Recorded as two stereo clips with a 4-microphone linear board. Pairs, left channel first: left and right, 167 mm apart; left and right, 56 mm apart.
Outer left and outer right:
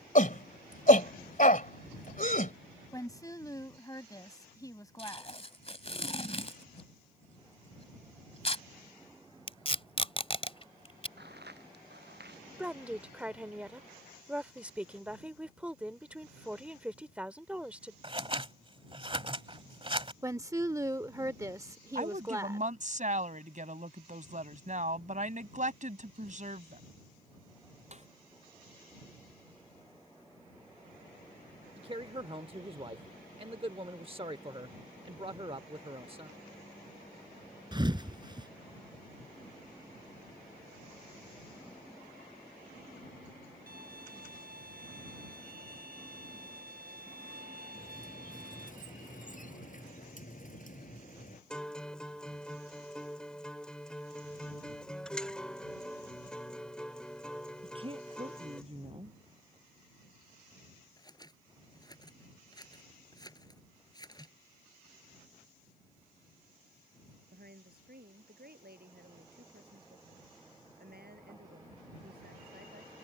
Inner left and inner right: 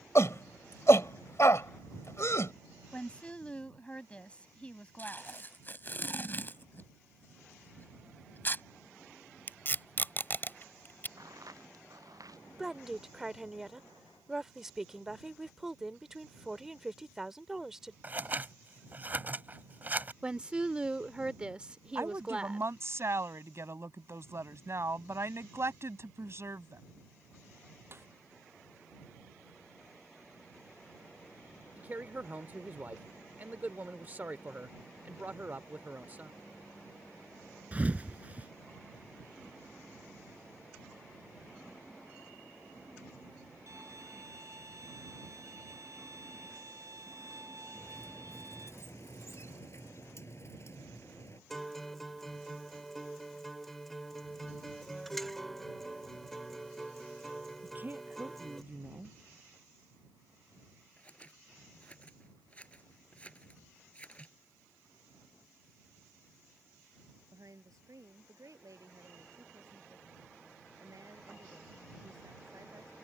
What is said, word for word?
Uh, uh, uh, uh. When Sulu heard this, he was glad. Splendid, cried Henrietta. Roughly speaking, Buffy, we've pulled in between forty and fifty thousand dollars to. When Sulu heard this, he I was glad. I would give a month's salary to get a look at those letters now, but I neglected to preserve them. He carried her home to his wife, and the good woman was sorry for her and brought her up with her own son. Behind the screen, the great lady had only two persons with her. A man and a woman who sat side by side.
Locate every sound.
0.1 s a shout: 55° left (ahead or behind)
2.9 s a woman speaking: 20° left (ahead or behind)
5.0 s tape being pulled: 40° left (ahead or behind)
9.5 s tape being pulled: 35° left (ahead or behind)
11.2 s footsteps: 90° right; by 12.4 s 85° right
12.6 s a woman speaking: 5° right (ahead or behind)
18.0 s scissors: 35° right (ahead or behind)
20.2 s a woman speaking: 20° right (ahead or behind)
21.9 s a woman speaking: 50° right (ahead or behind)
27.9 s a snare drum: 45° right (ahead or behind)
31.8 s a man speaking: 35° right (ahead or behind)
37.7 s a thud: 25° right (ahead or behind)
43.7 s a violin: 65° right (ahead or behind)
47.7 s a squeak: 50° left (ahead or behind)
51.5 s a guitar: 5° left (ahead or behind)
57.6 s a woman speaking: 35° right (ahead or behind)
61.0 s scissors: 25° left (ahead or behind)
67.3 s a woman speaking: 70° right (ahead or behind)